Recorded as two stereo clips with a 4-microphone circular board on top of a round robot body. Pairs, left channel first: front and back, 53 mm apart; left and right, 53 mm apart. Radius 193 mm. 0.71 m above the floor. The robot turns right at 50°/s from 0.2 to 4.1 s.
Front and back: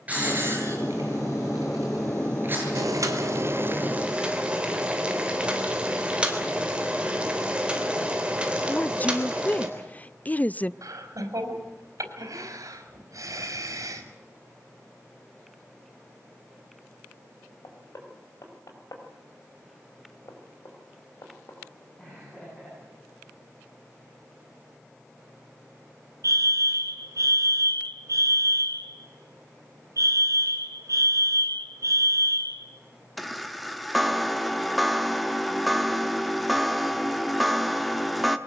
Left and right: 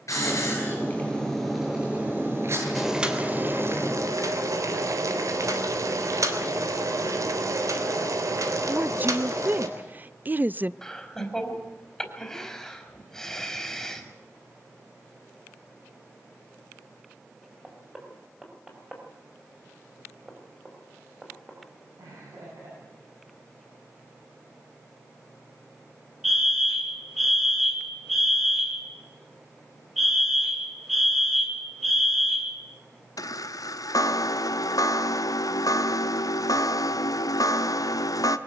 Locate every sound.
0.1 s a hiss: 115° left, 7.5 m; by 2.9 s 110° right, 7.5 m
2.8 s boiling: 175° right, 3.5 m; by 9.7 s 110° right, 3.5 m
8.7 s a woman speaking: 50° right, 0.6 m
10.8 s laughter: 175° left, 4.5 m
17.6 s knocking: 10° right, 4.5 m
22.0 s laughter: 85° right, 9 m
26.2 s a fire alarm: 175° right, 4.5 m
33.2 s a chime: 90° left, 1.0 m